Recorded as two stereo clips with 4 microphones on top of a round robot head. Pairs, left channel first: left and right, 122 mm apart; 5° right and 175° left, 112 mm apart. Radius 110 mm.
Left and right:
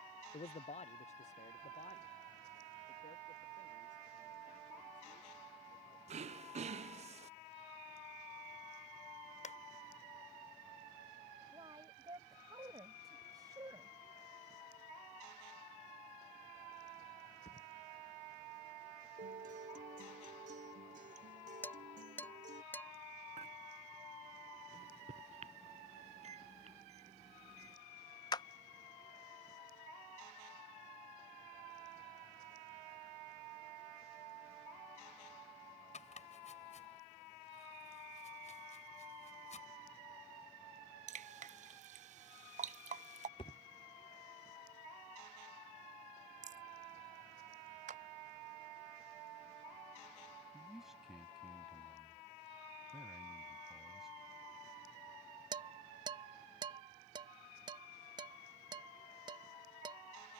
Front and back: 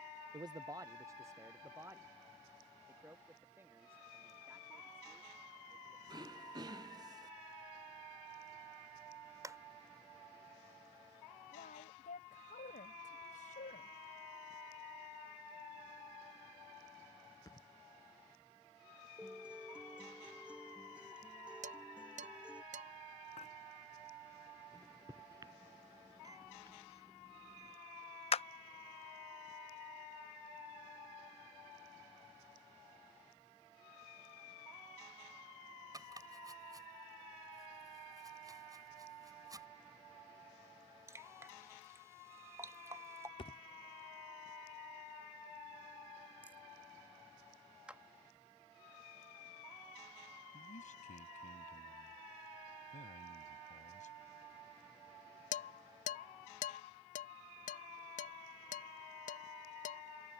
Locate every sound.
0.3 s a man speaking: 125° left; by 6.0 s 105° left
6.1 s throat clearing: 125° right
9.4 s a clap: 115° left
11.5 s a woman speaking: 25° right
17.4 s a thud: 50° left
19.2 s a guitar: 105° right
21.6 s dishes clattering: 165° left
23.4 s dishes clattering: 45° right
24.7 s a microwave: 120° right
28.3 s a clap: 25° left
35.9 s chopping: 115° left
41.1 s dripping: 115° right
43.4 s a thud: 30° left
46.4 s a rattle: 105° right
47.9 s a clap: 105° right
50.5 s a man speaking: straight ahead
55.5 s dishes clattering: 25° right